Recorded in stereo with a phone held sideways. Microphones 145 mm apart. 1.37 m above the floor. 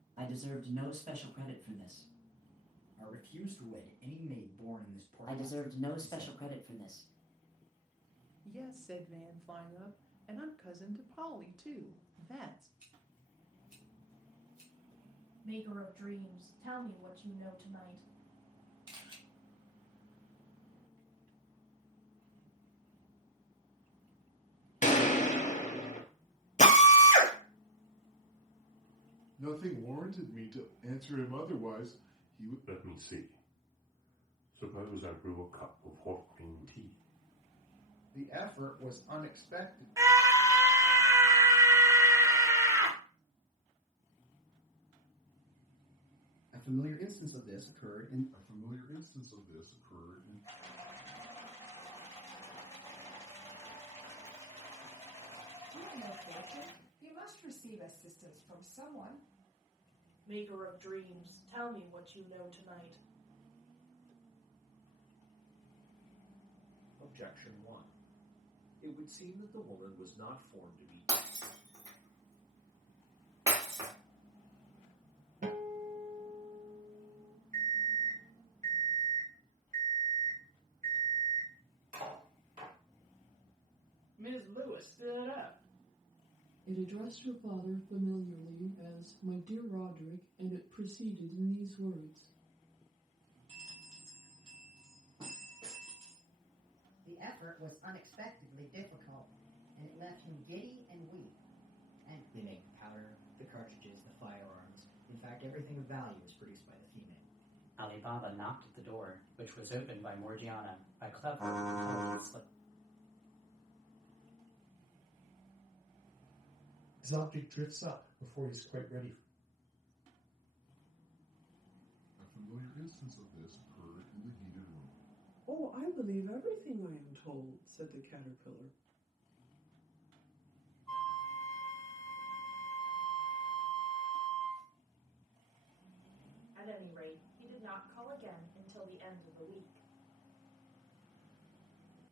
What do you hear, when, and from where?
0.2 s a man speaking: 60° right (ahead or behind), 1.2 m
3.0 s a man speaking: 75° right (ahead or behind), 1.4 m
5.3 s a man speaking: 25° left (ahead or behind), 0.7 m
8.4 s a woman speaking: centre (ahead or behind), 0.6 m
12.8 s scissors: 75° right (ahead or behind), 1.1 m
15.4 s a woman speaking: 80° right, 1.6 m
18.9 s a camera shutter: 30° right (ahead or behind), 0.5 m
24.8 s a gunshot: 60° left (ahead or behind), 0.6 m
26.6 s a drill: 55° left (ahead or behind), 0.6 m
29.4 s a man speaking: 5° right (ahead or behind), 1.0 m
32.7 s a man speaking: 80° right, 1.5 m
38.1 s a woman speaking: 80° right, 1.4 m
40.0 s a scream: 20° right (ahead or behind), 0.6 m
46.5 s a man speaking: 80° right, 1.4 m
48.3 s a man speaking: 70° right (ahead or behind), 1.3 m
50.4 s a rattle: 20° left (ahead or behind), 1.2 m
55.7 s a woman speaking: 20° right (ahead or behind), 1.3 m
60.3 s a woman speaking: 45° right (ahead or behind), 1.1 m
67.0 s a man speaking: 75° right (ahead or behind), 0.8 m
71.1 s breaking glass: 25° right (ahead or behind), 1.0 m
75.4 s a guitar: 65° right (ahead or behind), 0.5 m
77.5 s an alarm clock: 65° right (ahead or behind), 1.2 m
81.9 s cutlery clinking: 75° right (ahead or behind), 1.7 m
84.2 s a woman speaking: 75° right (ahead or behind), 1.0 m
86.7 s a woman speaking: 70° right (ahead or behind), 0.8 m
93.5 s a bell: 35° right (ahead or behind), 1.3 m
97.0 s a woman speaking: 85° right, 1.6 m
102.3 s a man speaking: 65° right (ahead or behind), 1.1 m
107.8 s a man speaking: 15° right (ahead or behind), 1.0 m
111.4 s typing on a keyboard: 20° right (ahead or behind), 1.5 m
117.0 s a man speaking: 85° right, 1.6 m
122.2 s a man speaking: 85° right, 1.5 m
125.5 s a woman speaking: 75° right (ahead or behind), 0.8 m
130.9 s a flute: centre (ahead or behind), 1.2 m
136.6 s a woman speaking: 55° right (ahead or behind), 1.2 m